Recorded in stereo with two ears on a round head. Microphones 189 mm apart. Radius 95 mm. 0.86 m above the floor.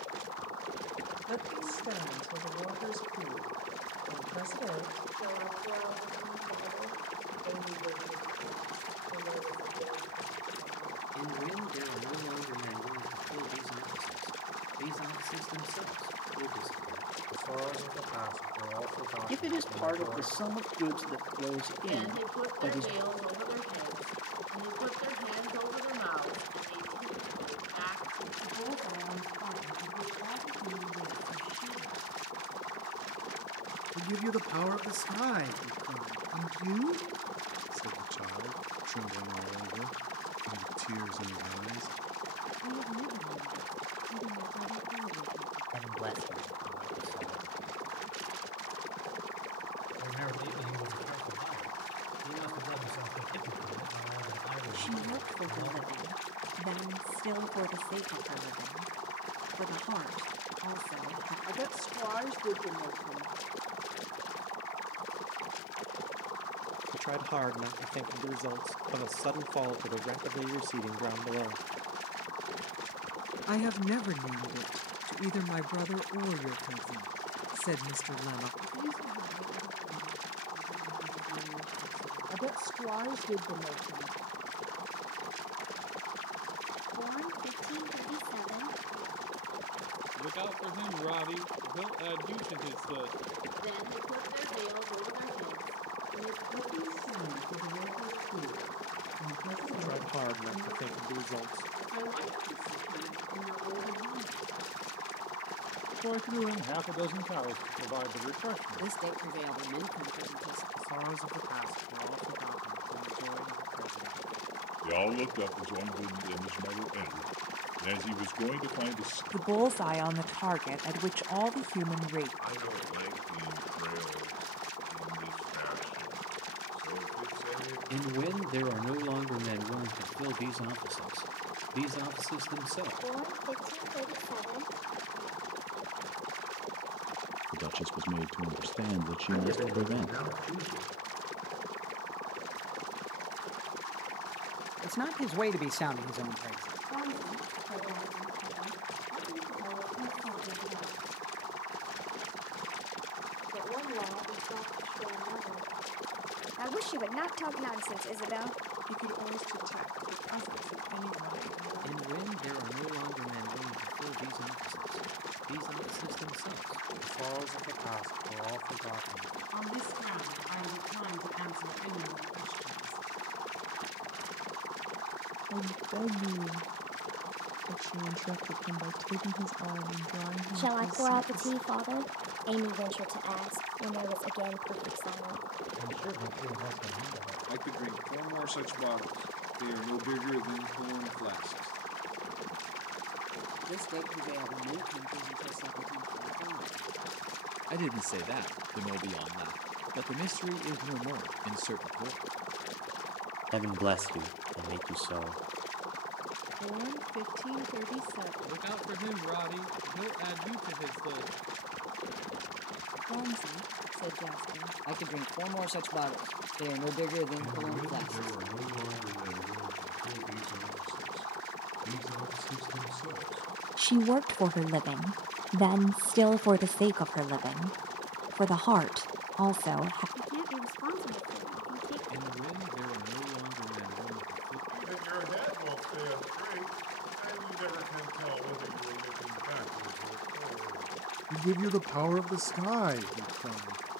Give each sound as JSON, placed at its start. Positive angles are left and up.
{"t": 1.3, "sound": "a woman speaking", "side_deg": -30, "distance_m": 4.5}
{"t": 5.1, "sound": "a woman speaking", "side_deg": -45, "distance_m": 4.0}
{"t": 11.2, "sound": "a man speaking", "side_deg": 55, "distance_m": 2.5}
{"t": 17.3, "sound": "a man speaking", "side_deg": -10, "distance_m": 4.0}
{"t": 19.3, "sound": "a man speaking", "side_deg": 5, "distance_m": 1.7}
{"t": 21.9, "sound": "a woman speaking", "side_deg": -70, "distance_m": 2.0}
{"t": 28.4, "sound": "a woman speaking", "side_deg": 30, "distance_m": 6.5}
{"t": 34.0, "sound": "a man speaking", "side_deg": -60, "distance_m": 1.4}
{"t": 36.3, "sound": "a man speaking", "side_deg": -55, "distance_m": 0.9}
{"t": 42.6, "sound": "a woman speaking", "side_deg": 55, "distance_m": 1.9}
{"t": 45.7, "sound": "a man speaking", "side_deg": -10, "distance_m": 4.5}
{"t": 50.0, "sound": "a man speaking", "side_deg": 50, "distance_m": 4.0}
{"t": 54.7, "sound": "a woman speaking", "side_deg": -60, "distance_m": 1.7}
{"t": 61.5, "sound": "a woman speaking", "side_deg": 5, "distance_m": 2.5}
{"t": 66.9, "sound": "a man speaking", "side_deg": -35, "distance_m": 0.8}
{"t": 73.5, "sound": "a woman speaking", "side_deg": 55, "distance_m": 0.6}
{"t": 78.6, "sound": "a woman speaking", "side_deg": 65, "distance_m": 7.0}
{"t": 82.3, "sound": "a woman speaking", "side_deg": -20, "distance_m": 0.9}
{"t": 87.0, "sound": "a woman speaking", "side_deg": 60, "distance_m": 2.5}
{"t": 90.2, "sound": "a man speaking", "side_deg": -30, "distance_m": 1.4}
{"t": 93.6, "sound": "a woman speaking", "side_deg": -55, "distance_m": 1.8}
{"t": 96.5, "sound": "a woman speaking", "side_deg": 30, "distance_m": 7.5}
{"t": 99.7, "sound": "a man speaking", "side_deg": 30, "distance_m": 0.9}
{"t": 101.9, "sound": "a woman speaking", "side_deg": 65, "distance_m": 9.0}
{"t": 106.0, "sound": "a man speaking", "side_deg": 25, "distance_m": 1.0}
{"t": 108.8, "sound": "a woman speaking", "side_deg": -55, "distance_m": 0.7}
{"t": 110.8, "sound": "a man speaking", "side_deg": 65, "distance_m": 1.3}
{"t": 114.8, "sound": "a man speaking", "side_deg": 35, "distance_m": 1.3}
{"t": 119.3, "sound": "a woman speaking", "side_deg": -10, "distance_m": 0.6}
{"t": 122.4, "sound": "a man speaking", "side_deg": 80, "distance_m": 4.5}
{"t": 127.9, "sound": "a man speaking", "side_deg": -35, "distance_m": 1.7}
{"t": 133.0, "sound": "a woman speaking", "side_deg": 15, "distance_m": 3.0}
{"t": 137.5, "sound": "a man speaking", "side_deg": -30, "distance_m": 0.8}
{"t": 139.3, "sound": "a man speaking", "side_deg": 10, "distance_m": 9.5}
{"t": 144.8, "sound": "a man speaking", "side_deg": 0, "distance_m": 0.8}
{"t": 146.9, "sound": "a woman speaking", "side_deg": 10, "distance_m": 8.0}
{"t": 153.5, "sound": "a woman speaking", "side_deg": 10, "distance_m": 3.0}
{"t": 156.6, "sound": "a woman speaking", "side_deg": 0, "distance_m": 1.7}
{"t": 158.9, "sound": "a woman speaking", "side_deg": 70, "distance_m": 2.5}
{"t": 161.8, "sound": "a man speaking", "side_deg": -55, "distance_m": 0.7}
{"t": 167.0, "sound": "a man speaking", "side_deg": 15, "distance_m": 1.2}
{"t": 169.5, "sound": "a woman speaking", "side_deg": 45, "distance_m": 8.5}
{"t": 175.5, "sound": "a woman speaking", "side_deg": -15, "distance_m": 0.7}
{"t": 180.6, "sound": "a woman speaking", "side_deg": -25, "distance_m": 1.2}
{"t": 185.8, "sound": "a man speaking", "side_deg": 5, "distance_m": 4.5}
{"t": 187.5, "sound": "a man speaking", "side_deg": 60, "distance_m": 1.9}
{"t": 193.7, "sound": "a woman speaking", "side_deg": -45, "distance_m": 1.8}
{"t": 197.7, "sound": "a man speaking", "side_deg": -40, "distance_m": 0.5}
{"t": 203.5, "sound": "a man speaking", "side_deg": -30, "distance_m": 1.2}
{"t": 206.6, "sound": "a woman speaking", "side_deg": -35, "distance_m": 1.2}
{"t": 208.4, "sound": "a man speaking", "side_deg": -50, "distance_m": 0.9}
{"t": 213.1, "sound": "a woman speaking", "side_deg": 25, "distance_m": 1.0}
{"t": 214.9, "sound": "a man speaking", "side_deg": 30, "distance_m": 0.8}
{"t": 217.4, "sound": "a man speaking", "side_deg": 0, "distance_m": 9.0}
{"t": 223.8, "sound": "a woman speaking", "side_deg": -20, "distance_m": 0.6}
{"t": 230.2, "sound": "a woman speaking", "side_deg": 55, "distance_m": 1.6}
{"t": 232.1, "sound": "a man speaking", "side_deg": -60, "distance_m": 0.9}
{"t": 234.7, "sound": "a man speaking", "side_deg": -65, "distance_m": 3.0}
{"t": 241.3, "sound": "a man speaking", "side_deg": -15, "distance_m": 0.6}